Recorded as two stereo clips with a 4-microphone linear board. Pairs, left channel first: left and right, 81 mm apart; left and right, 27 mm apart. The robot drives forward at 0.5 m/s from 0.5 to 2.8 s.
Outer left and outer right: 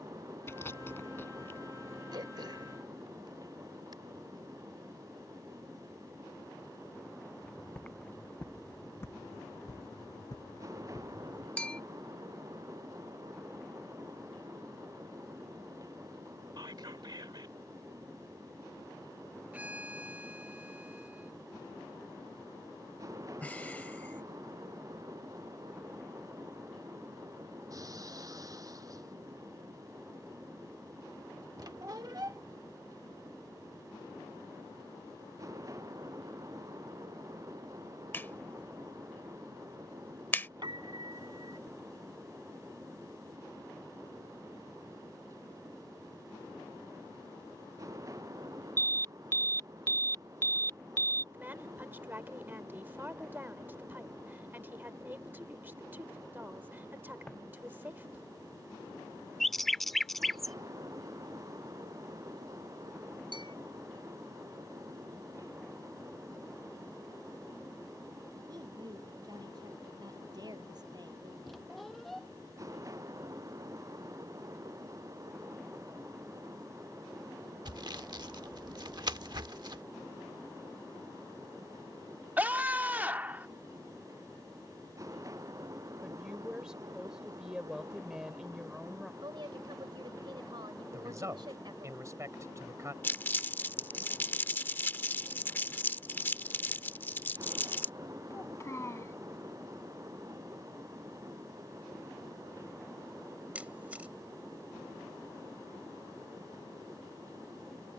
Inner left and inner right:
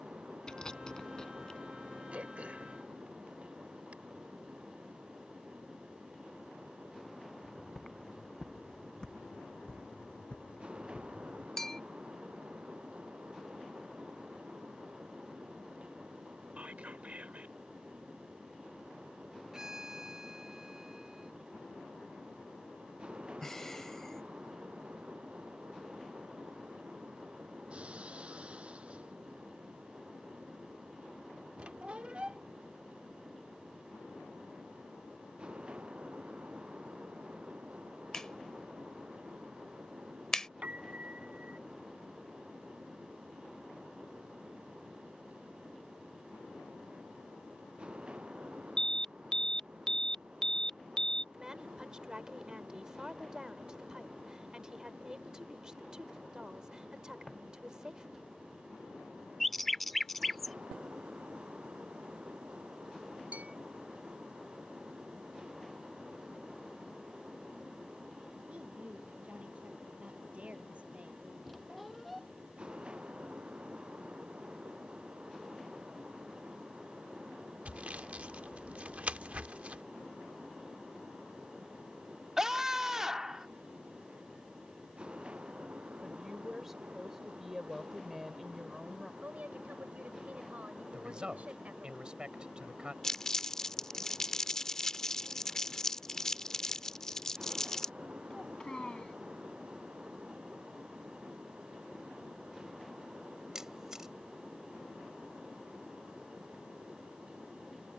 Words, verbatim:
Raggedy Andy farther down into the pipe, and he had been able to reach the toothful dolls and tuck them into a safe place. He knew the young prince would not dare disobey. Supposed to be a wealthy man in your own right. Only I can come with you to Peanut Hall and you the result, in respect to the cut.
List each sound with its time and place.
0.5 s chewing: 30° left (ahead or behind); by 1.6 s 25° left (ahead or behind)
2.1 s throat clearing: 60° right (ahead or behind); by 4.0 s 65° right (ahead or behind)
7.4 s footsteps: 10° left (ahead or behind); by 11.5 s 70° left (ahead or behind)
11.6 s a bell: 15° left (ahead or behind)
16.6 s whispering: 65° right (ahead or behind)
19.5 s a violin: 20° right (ahead or behind)
23.4 s breathing: 20° left (ahead or behind)
27.7 s breaking glass: 45° right (ahead or behind)
31.6 s a squeak: 50° right (ahead or behind)
38.1 s a clap: 25° left (ahead or behind)
40.6 s a piano: 70° right (ahead or behind)
48.8 s an alarm: 25° left (ahead or behind)
51.3 s a woman speaking: 25° right (ahead or behind)
57.3 s footsteps: 15° left (ahead or behind)
59.4 s a bird: 5° left (ahead or behind)
63.3 s a bell: 80° right
68.5 s a woman speaking: 55° right (ahead or behind)
71.5 s a squeak: centre (ahead or behind)
77.7 s sawing: 60° right (ahead or behind)
82.4 s a scream: 20° right (ahead or behind)
86.0 s a woman speaking: 10° right (ahead or behind)
89.2 s a woman speaking: 70° right (ahead or behind)
90.9 s a man speaking: 40° right (ahead or behind)
93.0 s crumpling: 25° left (ahead or behind)
98.3 s a child speaking: 35° left (ahead or behind)
103.5 s a camera shutter: 15° right (ahead or behind)